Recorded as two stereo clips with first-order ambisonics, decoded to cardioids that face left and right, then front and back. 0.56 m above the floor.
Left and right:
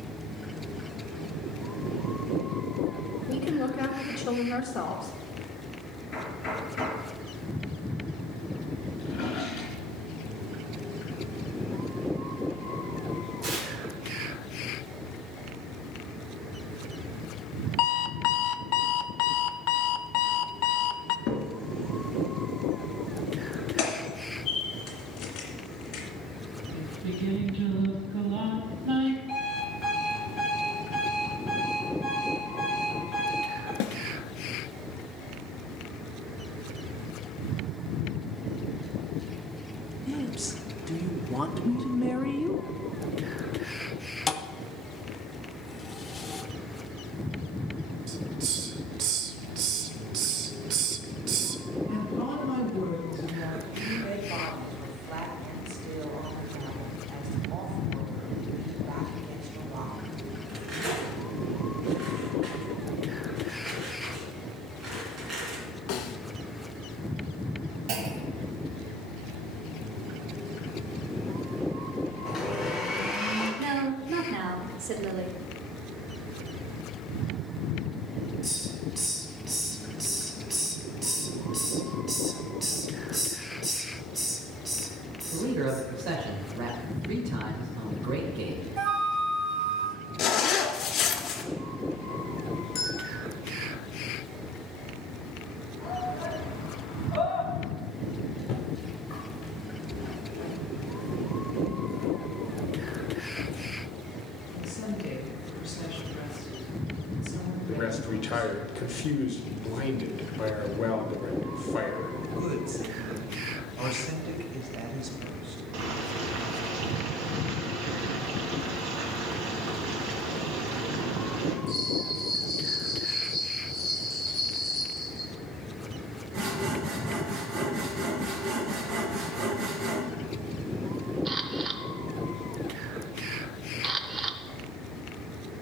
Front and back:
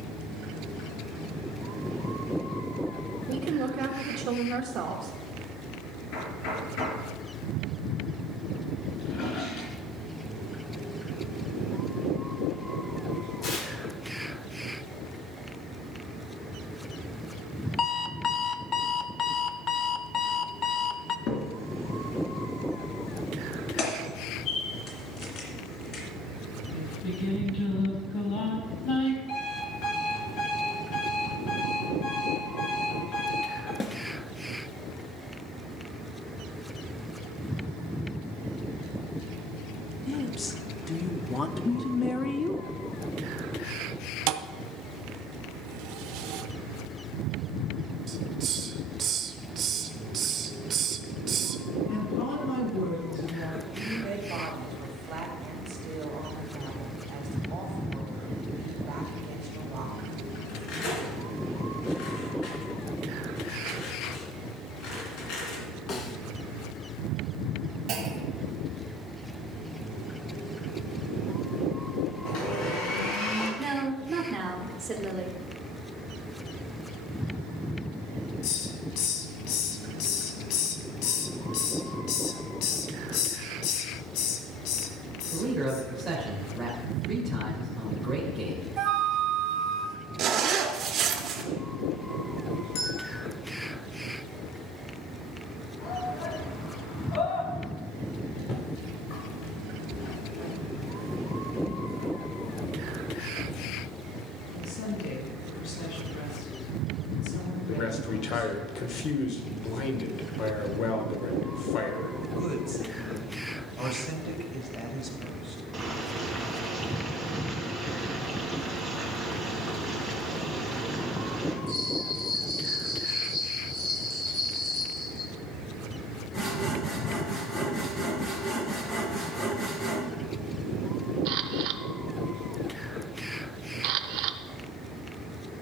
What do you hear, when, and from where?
3.3 s a woman speaking: 150° left, 1.1 m
6.1 s knocking: 20° left, 5.5 m
9.0 s a drawer: 50° left, 4.5 m
13.4 s tearing paper: 45° right, 2 m
17.8 s an alarm clock: 65° left, 0.6 m
21.3 s a crack: 45° left, 2.5 m
26.7 s singing: 40° right, 4 m
29.3 s an alarm clock: straight ahead, 5 m
33.8 s a snare drum: 75° left, 1.2 m
40.1 s a woman speaking: 5° right, 0.6 m
44.3 s a thud: 165° left, 0.7 m
48.1 s a hiss: 125° right, 0.7 m
51.9 s a woman speaking: 15° left, 6 m
53.7 s a woman speaking: 130° right, 2.5 m
60.5 s cutlery clinking: 30° right, 3.5 m
65.9 s a snare drum: 55° left, 1.3 m
67.9 s a clunk: 120° right, 2 m
72.2 s a blender: 10° left, 5.5 m
73.6 s a woman speaking: 110° right, 1.0 m
78.4 s a hiss: 10° right, 1.2 m
85.3 s a man speaking: 85° right, 2.5 m
88.8 s a flute: 130° right, 1.6 m
90.2 s a zipper: 135° left, 1.2 m
92.8 s a bell: 30° left, 4 m
95.8 s a shout: 30° left, 5.5 m
98.4 s footsteps: 40° left, 5 m; by 103.8 s 55° left, 2.0 m
104.5 s a woman speaking: 15° left, 4.5 m
107.7 s a man speaking: 35° left, 1.6 m
112.4 s a woman speaking: 65° right, 2.5 m
115.7 s boiling: 90° right, 3 m
121.7 s a bell: straight ahead, 6 m
126.3 s sawing: 60° right, 3 m
131.2 s a camera shutter: 160° right, 0.7 m